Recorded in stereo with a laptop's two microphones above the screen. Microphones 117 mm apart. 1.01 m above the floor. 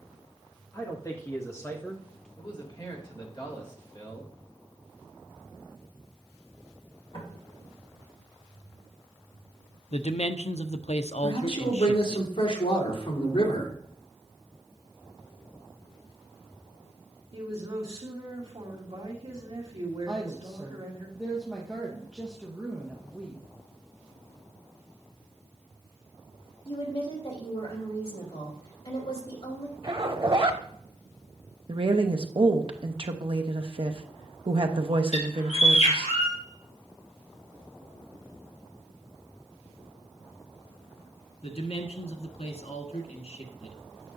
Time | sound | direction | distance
0.7 | a man speaking | 30° left (ahead or behind) | 1.7 m
2.4 | a man speaking | 40° left (ahead or behind) | 2 m
7.1 | knocking | 45° left (ahead or behind) | 2 m
9.9 | a man speaking | 65° left (ahead or behind) | 0.5 m
11.2 | a man speaking | 70° left (ahead or behind) | 3 m
17.3 | a woman speaking | 55° right (ahead or behind) | 2 m
20.1 | a woman speaking | 5° right (ahead or behind) | 0.9 m
26.6 | a woman speaking | 50° left (ahead or behind) | 2.5 m
29.8 | a zipper | 50° right (ahead or behind) | 1.2 m
31.7 | a woman speaking | 50° right (ahead or behind) | 0.7 m
35.1 | a bird | 85° left | 4.5 m
41.4 | a man speaking | 65° left (ahead or behind) | 1.5 m